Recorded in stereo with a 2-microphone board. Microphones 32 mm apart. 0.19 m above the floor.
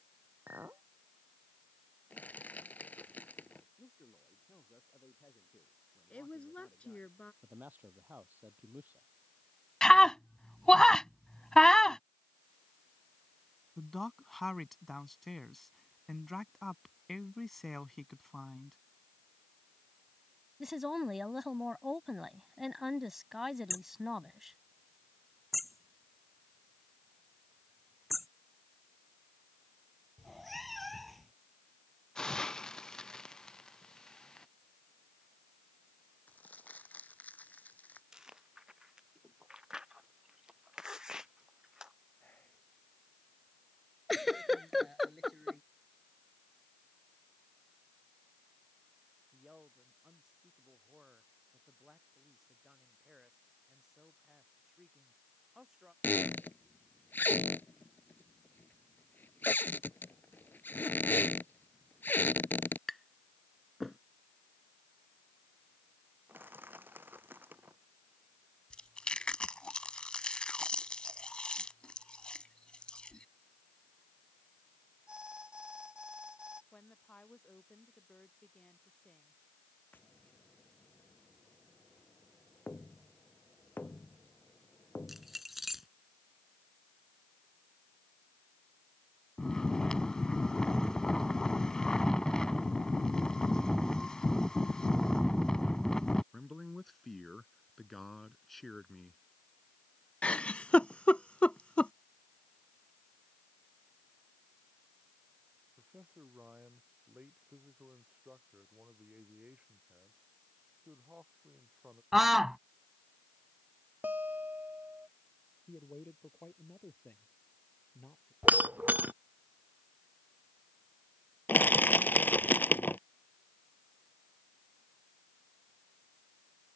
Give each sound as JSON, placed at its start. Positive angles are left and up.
{"t": 0.5, "sound": "a clink", "side_deg": -80}
{"t": 2.1, "sound": "crushing", "side_deg": 55}
{"t": 3.8, "sound": "a man speaking", "side_deg": 80}
{"t": 6.1, "sound": "a woman speaking", "side_deg": 35}
{"t": 7.4, "sound": "a man speaking", "side_deg": -60}
{"t": 9.8, "sound": "a scream", "side_deg": 20}
{"t": 13.8, "sound": "a man speaking", "side_deg": 5}
{"t": 20.6, "sound": "a woman speaking", "side_deg": -10}
{"t": 23.7, "sound": "hammering", "side_deg": 0}
{"t": 30.2, "sound": "a cat meowing", "side_deg": 0}
{"t": 32.1, "sound": "a hiss", "side_deg": 20}
{"t": 36.3, "sound": "crumpling", "side_deg": 50}
{"t": 38.1, "sound": "chewing", "side_deg": -20}
{"t": 42.2, "sound": "whispering", "side_deg": 55}
{"t": 44.1, "sound": "a giggle", "side_deg": 0}
{"t": 49.3, "sound": "a man speaking", "side_deg": -15}
{"t": 56.0, "sound": "a squeak", "side_deg": 85}
{"t": 62.9, "sound": "tapping", "side_deg": 0}
{"t": 66.3, "sound": "crushing", "side_deg": -80}
{"t": 68.7, "sound": "chewing", "side_deg": 30}
{"t": 75.1, "sound": "an alarm", "side_deg": -30}
{"t": 76.7, "sound": "a woman speaking", "side_deg": 35}
{"t": 79.9, "sound": "tapping", "side_deg": 65}
{"t": 85.1, "sound": "keys jangling", "side_deg": -5}
{"t": 89.4, "sound": "snoring", "side_deg": 20}
{"t": 96.3, "sound": "a man speaking", "side_deg": 5}
{"t": 100.2, "sound": "a giggle", "side_deg": 40}
{"t": 105.8, "sound": "a man speaking", "side_deg": -40}
{"t": 112.1, "sound": "a scream", "side_deg": -10}
{"t": 114.0, "sound": "a guitar", "side_deg": -70}
{"t": 115.7, "sound": "a man speaking", "side_deg": 60}
{"t": 118.4, "sound": "breaking glass", "side_deg": -55}
{"t": 121.5, "sound": "crushing", "side_deg": 70}